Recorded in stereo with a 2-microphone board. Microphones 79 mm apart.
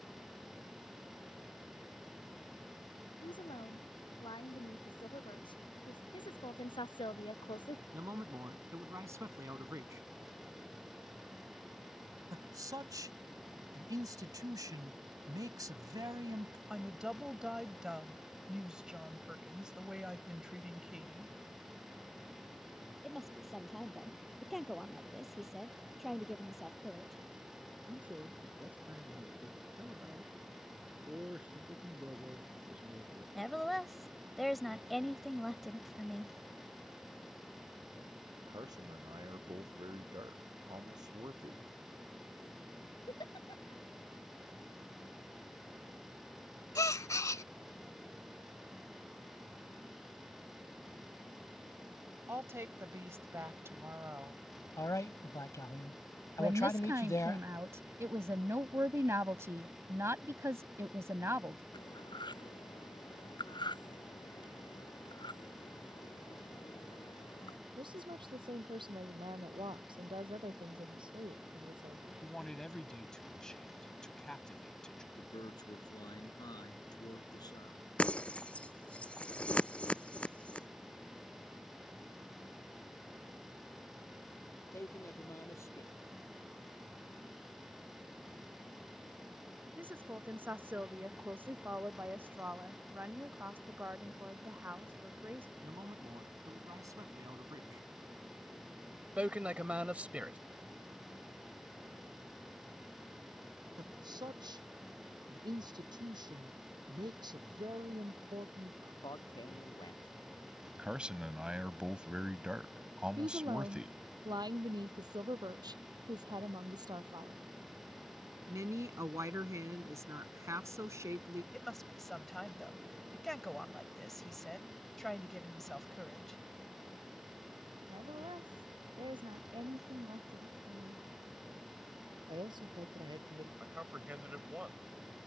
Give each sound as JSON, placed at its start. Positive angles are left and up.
{"t": 3.2, "sound": "a woman speaking", "side_deg": 80}
{"t": 6.1, "sound": "a woman speaking", "side_deg": 85}
{"t": 7.9, "sound": "a man speaking", "side_deg": -35}
{"t": 12.3, "sound": "a man speaking", "side_deg": -50}
{"t": 16.7, "sound": "a woman speaking", "side_deg": -10}
{"t": 23.0, "sound": "a woman speaking", "side_deg": 0}
{"t": 27.9, "sound": "a man speaking", "side_deg": -15}
{"t": 33.4, "sound": "a woman speaking", "side_deg": 0}
{"t": 38.5, "sound": "a man speaking", "side_deg": -55}
{"t": 43.1, "sound": "a giggle", "side_deg": 65}
{"t": 46.8, "sound": "a gasp", "side_deg": 40}
{"t": 52.3, "sound": "a woman speaking", "side_deg": -35}
{"t": 54.8, "sound": "a man speaking", "side_deg": 40}
{"t": 56.4, "sound": "a woman speaking", "side_deg": -35}
{"t": 61.7, "sound": "cutlery clinking", "side_deg": 70}
{"t": 67.8, "sound": "a woman speaking", "side_deg": -85}
{"t": 72.2, "sound": "a man speaking", "side_deg": 10}
{"t": 75.1, "sound": "a man speaking", "side_deg": 60}
{"t": 78.0, "sound": "breaking glass", "side_deg": 15}
{"t": 84.7, "sound": "a man speaking", "side_deg": 35}
{"t": 89.8, "sound": "a woman speaking", "side_deg": -20}
{"t": 95.6, "sound": "a man speaking", "side_deg": -45}
{"t": 99.2, "sound": "a man speaking", "side_deg": -15}
{"t": 103.8, "sound": "a man speaking", "side_deg": -65}
{"t": 109.0, "sound": "a man speaking", "side_deg": 65}
{"t": 110.8, "sound": "a man speaking", "side_deg": -10}
{"t": 113.2, "sound": "a woman speaking", "side_deg": -60}
{"t": 118.5, "sound": "a woman speaking", "side_deg": -40}
{"t": 121.5, "sound": "a woman speaking", "side_deg": 5}
{"t": 127.9, "sound": "a woman speaking", "side_deg": -80}
{"t": 132.3, "sound": "a man speaking", "side_deg": -70}
{"t": 133.6, "sound": "a man speaking", "side_deg": -20}